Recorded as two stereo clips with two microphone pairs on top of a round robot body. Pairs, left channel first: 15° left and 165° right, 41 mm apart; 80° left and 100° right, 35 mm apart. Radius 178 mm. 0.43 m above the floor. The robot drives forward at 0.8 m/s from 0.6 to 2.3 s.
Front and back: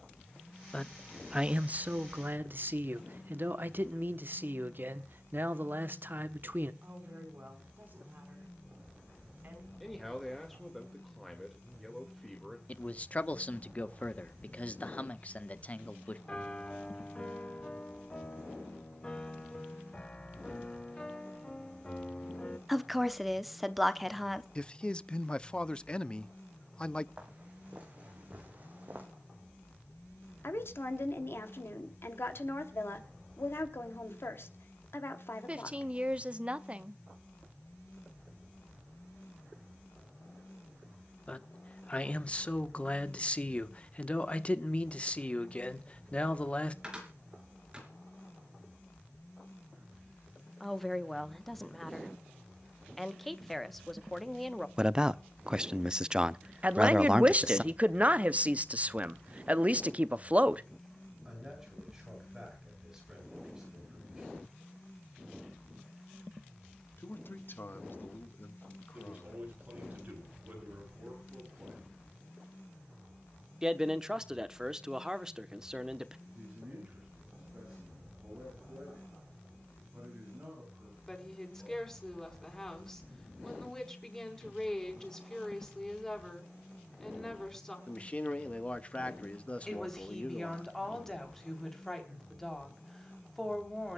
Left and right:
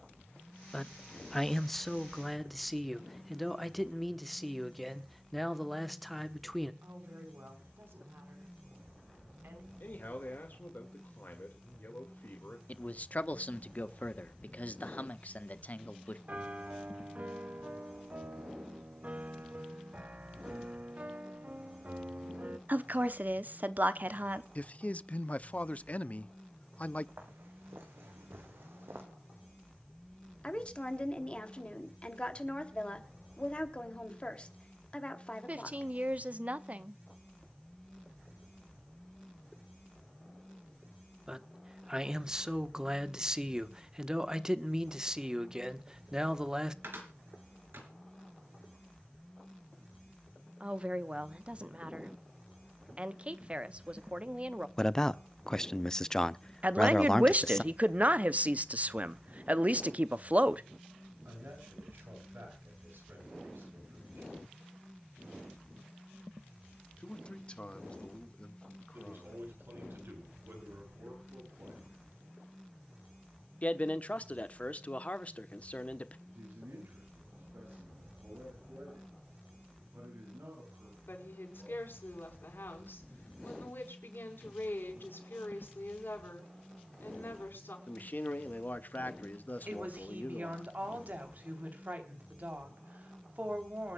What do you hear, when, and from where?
0.7 s a man speaking: 45° left, 0.9 m; by 6.7 s 165° left, 1.3 m
6.8 s a woman speaking: 110° right, 5 m
9.8 s a man speaking: 105° left, 2.5 m
12.7 s a man speaking: 60° left, 1.4 m
16.3 s a piano: 50° right, 1.0 m
22.7 s a woman speaking: 70° right, 1.1 m
24.6 s a man speaking: 70° left, 0.9 m
27.2 s footsteps: 95° right, 3 m; by 29.1 s 110° right, 2 m
30.4 s a woman speaking: 25° left, 3 m
35.5 s a woman speaking: 110° right, 1.3 m
41.3 s a man speaking: 30° right, 1.4 m
46.8 s a cupboard door: 90° right, 3.5 m
50.6 s a woman speaking: 60° right, 1.3 m
54.8 s a man speaking: 135° left, 0.8 m
56.6 s a woman speaking: 115° right, 0.9 m
61.2 s a man speaking: 80° right, 9.5 m
67.0 s a man speaking: 30° left, 1.9 m
68.9 s a man speaking: 105° right, 8.5 m
73.6 s a man speaking: 125° left, 1.3 m
76.3 s a man speaking: 100° right, 10 m
81.1 s a woman speaking: 95° left, 5 m
87.9 s a man speaking: 70° left, 1.9 m
89.7 s a woman speaking: 60° right, 3.5 m